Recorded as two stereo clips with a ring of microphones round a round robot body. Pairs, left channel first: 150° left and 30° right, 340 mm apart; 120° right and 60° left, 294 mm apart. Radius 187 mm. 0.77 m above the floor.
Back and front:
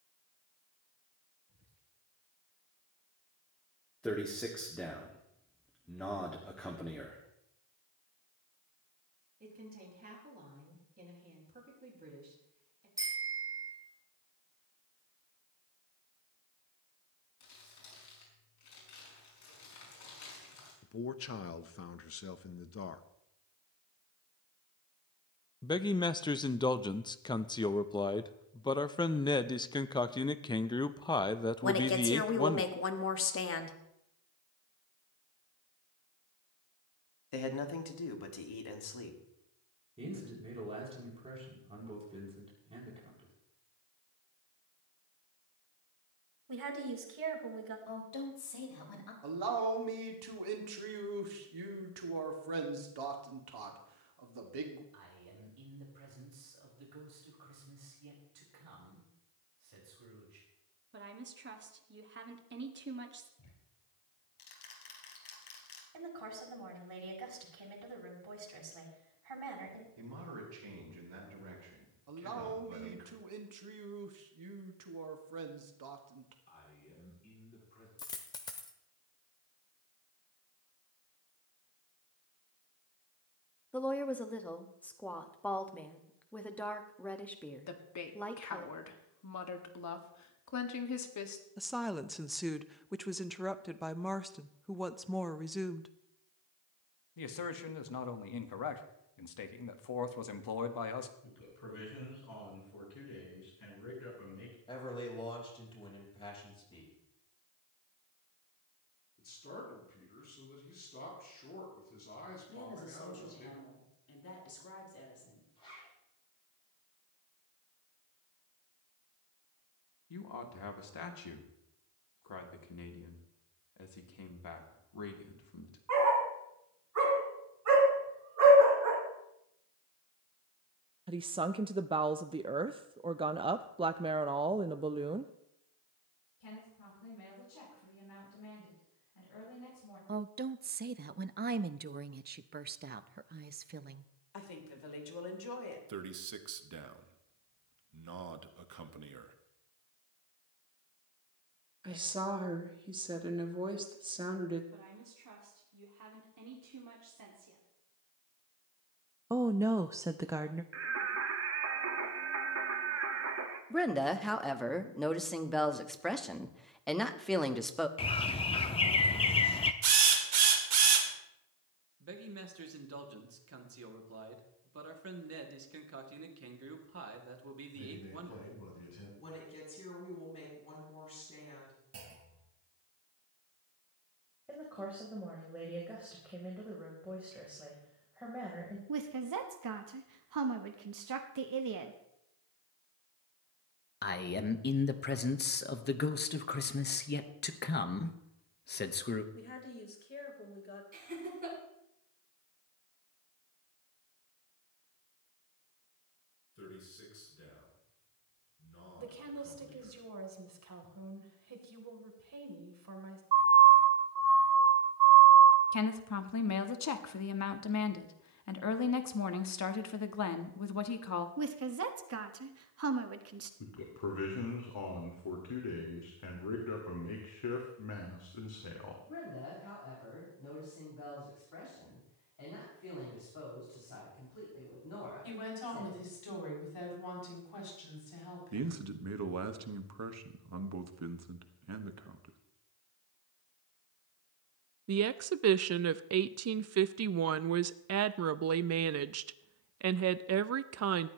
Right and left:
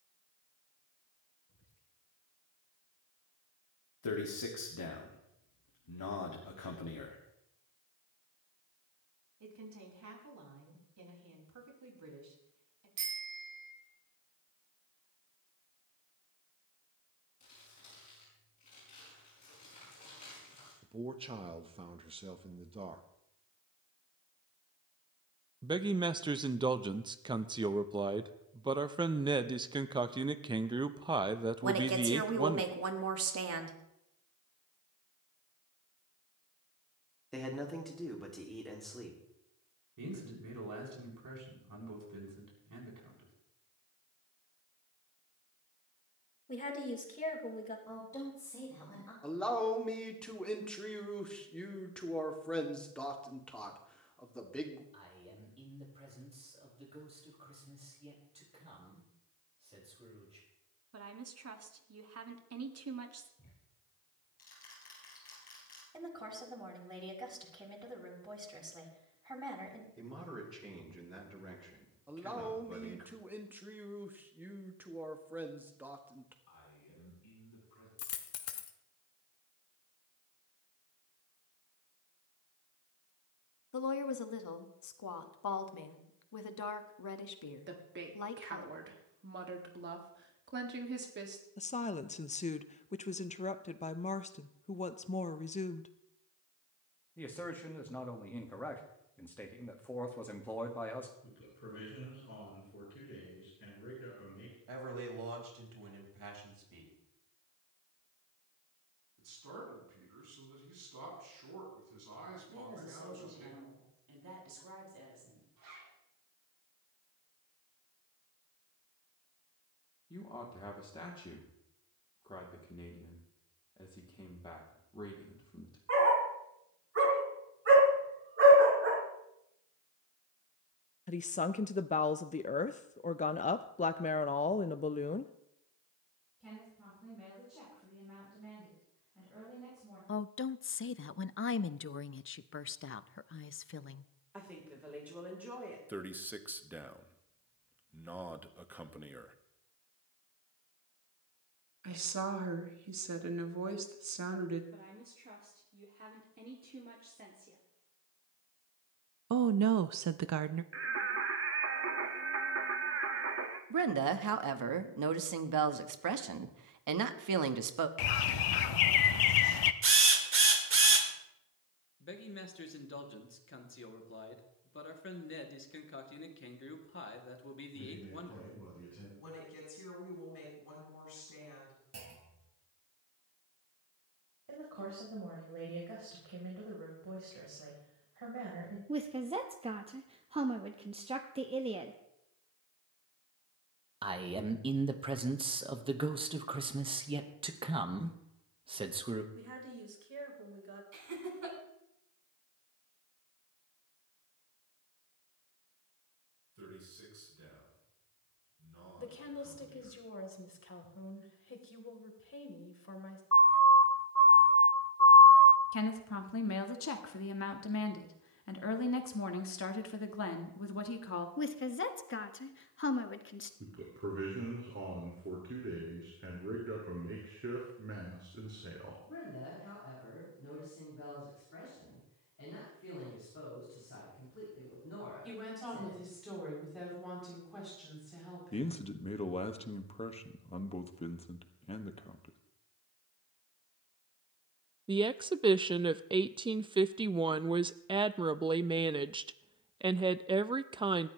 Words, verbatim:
thirty-six down. Nod accompanier. It contained half a line in a hand perfectly British and The poor child found herself in the dark. Begging master's indulgence, Conceal replied, but our friend Ned is concocting a kangaroo pie that will When be it gets the here, eighth we will wonder. make one more stand. They had nothing to do but to eat and sleep. The incident made a lasting impression on both Vincent and the Countess. We had to use care when we got. Oh, don't say that when I. Allow me to introduce you to our friends Dot and Tot of the Big. I am in the presence of the ghost of Christmas yet to come, said Scrooge. But I mistrust you haven't any too much. In the course of the morning, Lady Augusta came into the room boisterously. Her manner in. A moderate change in that direction. Allow me to introduce you to our friends Dot and Tot. I am in the presence. The lawyer was a little, squat, bald man, with a dark, reddish beard. The big like coward, her. Muttered Bluff, clenching his fist. A silence ensued, which was interrupted by Marston, who once more resumed. The assertion is not only incorrect in stating that Forth was employed by us. We put provisions on for two days and rigged up a make. Everleigh launched into an impassioned speech. It startled Peter so that he stopped short with his eyes popping out of his head. Man is a social animal, and that describes Edison. You ought to have a statue, cried the Canadian, as he came back, radiant from the... T- Had he sunk into the bowels of the earth, or gone up, black mare and all, in a balloon? Kenneth promptly mailed a check for the amount demanded, and early next morning... Oh, don't say that when I'm enduring it, she burst out, her eyes filling. I think the village will enjoy it. thirty-six down. Nod accompanier. I saw her, he said in a voice that sounded... But I mistrust you haven't any too much sense yet. Oh, no, said the gardener. Brenda, however, noticing Belle's expression and not feeling disposed... Begging master's indulgence, Conceal replied, but our friend Ned is concocting a kangaroo pie that will be the Maybe eighth wonder. When it gets here, we will make one more stand. In the course of the morning, Lady Augusta came into the room boisterously. Her manner... In- With Cosette's garter, Homer would construct the Iliad. I am in the presence of the ghost of Christmas yet to come, said Scrooge. We had to use care when we got... thirty-six down. Non- the candlestick is yours, Miss Calhoun, if you will repay me for my... Kenneth promptly mailed a check for the amount demanded, and early next morning started for the Glen with what he called... With Cosette's garter, Homer would const... We put provisions on for two days and rigged up a makeshift mast and sail. Brenda, however, noticing Belle's expression and not feeling disposed to side completely with Nora... He went on with his story without wanting questions to help him. The incident made a lasting impression on both Vincent and the Countess. The exhibition of eighteen fifty-one was admirably managed, and had every kind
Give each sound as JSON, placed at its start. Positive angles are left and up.
{"t": 1.5, "sound": "whispering", "azimuth_deg": -80, "distance_m": 3.0}
{"t": 4.0, "sound": "a man speaking", "azimuth_deg": -125, "distance_m": 1.9}
{"t": 9.4, "sound": "a woman speaking", "azimuth_deg": 35, "distance_m": 5.0}
{"t": 13.0, "sound": "a bicycle bell", "azimuth_deg": 50, "distance_m": 5.5}
{"t": 17.4, "sound": "crumpling", "azimuth_deg": 170, "distance_m": 6.0}
{"t": 20.8, "sound": "a man speaking", "azimuth_deg": 125, "distance_m": 0.9}
{"t": 25.6, "sound": "a man speaking", "azimuth_deg": 100, "distance_m": 0.7}
{"t": 31.6, "sound": "a woman speaking", "azimuth_deg": 100, "distance_m": 1.5}
{"t": 37.3, "sound": "a man speaking", "azimuth_deg": 150, "distance_m": 2.0}
{"t": 40.0, "sound": "a man speaking", "azimuth_deg": 45, "distance_m": 7.5}
{"t": 46.5, "sound": "a woman speaking", "azimuth_deg": -55, "distance_m": 3.5}
{"t": 47.9, "sound": "a woman speaking", "azimuth_deg": 160, "distance_m": 4.5}
{"t": 49.2, "sound": "a man speaking", "azimuth_deg": -35, "distance_m": 2.0}
{"t": 54.9, "sound": "a man speaking", "azimuth_deg": -10, "distance_m": 5.0}
{"t": 60.9, "sound": "a woman speaking", "azimuth_deg": 25, "distance_m": 1.9}
{"t": 63.4, "sound": "ticking", "azimuth_deg": 175, "distance_m": 3.5}
{"t": 65.9, "sound": "a woman speaking", "azimuth_deg": -15, "distance_m": 7.0}
{"t": 70.0, "sound": "a man speaking", "azimuth_deg": -10, "distance_m": 7.0}
{"t": 72.1, "sound": "a man speaking", "azimuth_deg": -25, "distance_m": 1.6}
{"t": 76.5, "sound": "a man speaking", "azimuth_deg": -145, "distance_m": 7.0}
{"t": 78.0, "sound": "a dropped coin", "azimuth_deg": -135, "distance_m": 0.5}
{"t": 83.7, "sound": "a woman speaking", "azimuth_deg": -125, "distance_m": 1.4}
{"t": 87.7, "sound": "a woman speaking", "azimuth_deg": 115, "distance_m": 1.8}
{"t": 91.6, "sound": "a woman speaking", "azimuth_deg": -120, "distance_m": 0.7}
{"t": 97.2, "sound": "a man speaking", "azimuth_deg": 155, "distance_m": 1.4}
{"t": 101.2, "sound": "a man speaking", "azimuth_deg": -175, "distance_m": 9.0}
{"t": 104.7, "sound": "a man speaking", "azimuth_deg": 75, "distance_m": 4.5}
{"t": 109.2, "sound": "a man speaking", "azimuth_deg": 85, "distance_m": 7.0}
{"t": 112.5, "sound": "a woman speaking", "azimuth_deg": 100, "distance_m": 6.5}
{"t": 115.6, "sound": "a zipper", "azimuth_deg": 75, "distance_m": 8.5}
{"t": 120.1, "sound": "a man speaking", "azimuth_deg": 165, "distance_m": 2.5}
{"t": 125.9, "sound": "a dog barking", "azimuth_deg": 15, "distance_m": 3.5}
{"t": 131.1, "sound": "a woman speaking", "azimuth_deg": -85, "distance_m": 0.6}
{"t": 136.4, "sound": "a woman speaking", "azimuth_deg": 150, "distance_m": 9.5}
{"t": 140.1, "sound": "a woman speaking", "azimuth_deg": -85, "distance_m": 0.6}
{"t": 144.3, "sound": "a woman speaking", "azimuth_deg": 145, "distance_m": 3.0}
{"t": 145.9, "sound": "a man speaking", "azimuth_deg": -25, "distance_m": 1.3}
{"t": 151.8, "sound": "a woman speaking", "azimuth_deg": 45, "distance_m": 1.9}
{"t": 154.7, "sound": "a woman speaking", "azimuth_deg": 0, "distance_m": 2.5}
{"t": 159.3, "sound": "a woman speaking", "azimuth_deg": 50, "distance_m": 0.6}
{"t": 160.7, "sound": "singing", "azimuth_deg": 20, "distance_m": 1.6}
{"t": 163.7, "sound": "a woman speaking", "azimuth_deg": 60, "distance_m": 1.2}
{"t": 168.0, "sound": "a bird", "azimuth_deg": -135, "distance_m": 0.6}
{"t": 169.8, "sound": "a drill", "azimuth_deg": 15, "distance_m": 2.5}
{"t": 172.0, "sound": "a man speaking", "azimuth_deg": -75, "distance_m": 2.0}
{"t": 177.7, "sound": "a man speaking", "azimuth_deg": 155, "distance_m": 9.5}
{"t": 179.2, "sound": "a woman speaking", "azimuth_deg": -140, "distance_m": 9.0}
{"t": 181.9, "sound": "a clunk", "azimuth_deg": 20, "distance_m": 3.0}
{"t": 184.5, "sound": "a woman speaking", "azimuth_deg": 55, "distance_m": 3.5}
{"t": 188.9, "sound": "a woman speaking", "azimuth_deg": -10, "distance_m": 1.1}
{"t": 194.0, "sound": "a man speaking", "azimuth_deg": 120, "distance_m": 1.1}
{"t": 199.3, "sound": "a woman speaking", "azimuth_deg": 90, "distance_m": 3.5}
{"t": 200.9, "sound": "laughter", "azimuth_deg": 35, "distance_m": 8.5}
{"t": 206.6, "sound": "a man speaking", "azimuth_deg": 100, "distance_m": 8.5}
{"t": 209.0, "sound": "a woman speaking", "azimuth_deg": -75, "distance_m": 3.5}
{"t": 213.3, "sound": "a siren", "azimuth_deg": -40, "distance_m": 4.0}
{"t": 215.7, "sound": "a woman speaking", "azimuth_deg": -170, "distance_m": 1.3}
{"t": 221.4, "sound": "a woman speaking", "azimuth_deg": -75, "distance_m": 1.5}
{"t": 223.6, "sound": "a man speaking", "azimuth_deg": 120, "distance_m": 2.0}
{"t": 229.1, "sound": "a woman speaking", "azimuth_deg": -175, "distance_m": 6.0}
{"t": 235.2, "sound": "a woman speaking", "azimuth_deg": 150, "distance_m": 7.5}
{"t": 238.5, "sound": "a man speaking", "azimuth_deg": -55, "distance_m": 1.4}
{"t": 244.9, "sound": "a woman speaking", "azimuth_deg": -10, "distance_m": 0.5}